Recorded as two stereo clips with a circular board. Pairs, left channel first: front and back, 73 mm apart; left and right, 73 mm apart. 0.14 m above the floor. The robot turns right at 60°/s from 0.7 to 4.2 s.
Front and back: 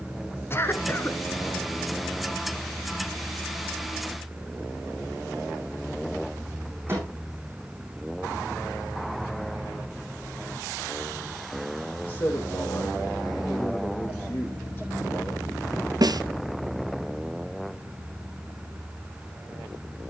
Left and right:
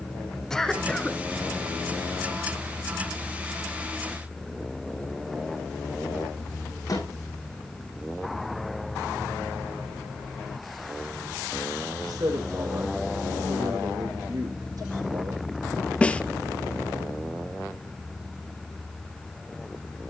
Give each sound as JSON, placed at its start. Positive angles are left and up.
{"t": 0.5, "sound": "a cough", "azimuth_deg": 10, "distance_m": 1.8}
{"t": 6.9, "sound": "a microwave", "azimuth_deg": 125, "distance_m": 7.5}
{"t": 12.0, "sound": "a man speaking", "azimuth_deg": -60, "distance_m": 7.0}
{"t": 16.0, "sound": "a snare drum", "azimuth_deg": 165, "distance_m": 0.7}